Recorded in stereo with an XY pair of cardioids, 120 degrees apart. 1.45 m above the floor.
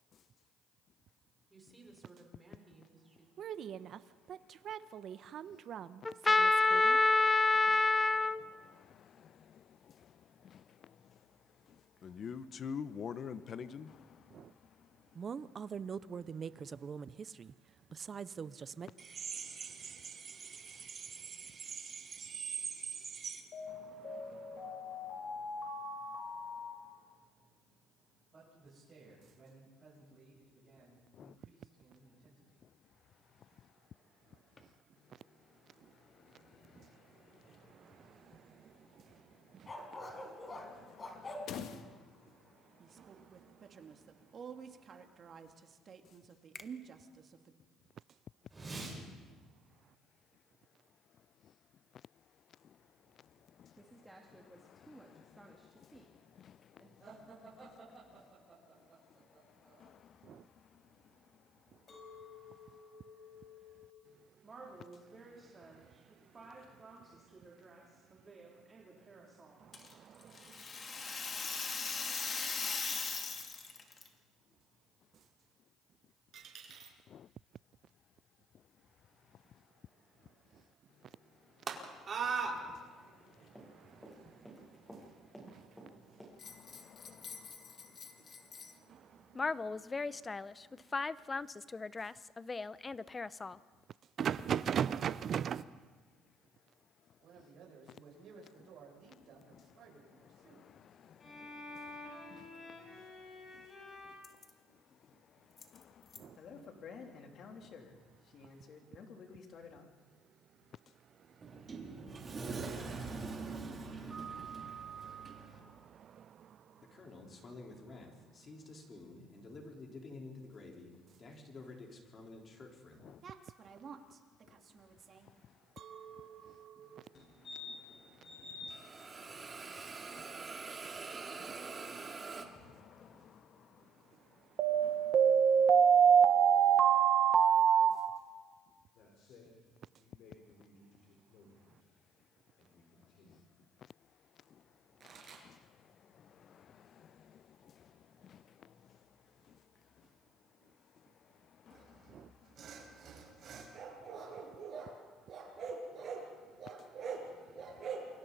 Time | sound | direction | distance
1.5 | a woman speaking | 15° right | 5 m
3.4 | a woman speaking | 55° right | 0.9 m
6.0 | a trumpet | 15° left | 0.6 m
12.0 | a man speaking | 45° left | 0.9 m
15.2 | a woman speaking | 35° right | 0.7 m
19.0 | a drill | 40° right | 2 m
23.5 | an alarm | 50° left | 9.5 m
28.3 | a man speaking | 25° right | 8.5 m
34.6 | a drawer | 30° left | 1.8 m
39.7 | a dog barking | 25° left | 3.5 m
41.5 | a door slam | 70° left | 1.7 m
42.8 | a woman speaking | 40° right | 1.8 m
46.5 | a finger snap | 35° left | 1.0 m
48.5 | a whoosh | 15° right | 7 m
53.8 | a woman speaking | 10° right | 2 m
57.0 | laughter | 25° right | 8.5 m
61.9 | a clink | 40° left | 5 m
64.4 | a woman speaking | 25° right | 3 m
69.7 | a rattle | 35° left | 2.5 m
76.3 | a dropped coin | 55° right | 5 m
81.7 | a scream | 35° right | 4.5 m
83.5 | running footsteps | straight ahead | 6.5 m
86.4 | a bell | 40° left | 1.6 m
89.3 | a woman speaking | 20° left | 0.6 m
94.2 | a rattle | 45° right | 0.5 m
97.2 | a man speaking | 60° right | 7 m
101.2 | a violin | 30° left | 9 m
104.2 | keys jangling | 35° left | 1.7 m
106.4 | a man speaking | 55° left | 3.5 m
111.4 | a sliding door | 30° right | 3.5 m
116.8 | a man speaking | 35° left | 4.5 m
123.2 | a woman speaking | 40° right | 2.5 m
125.8 | a clink | 50° right | 1.7 m
127.2 | a fire alarm | 45° left | 10 m
128.7 | a hiss | 25° right | 2.5 m
132.6 | ticking | 10° left | 10 m
134.6 | an alarm | 60° right | 1.6 m
138.9 | a man speaking | 70° left | 4.5 m
145.0 | a pop | 40° right | 6 m
151.7 | sawing | 50° right | 6 m
153.7 | a dog barking | 45° right | 6 m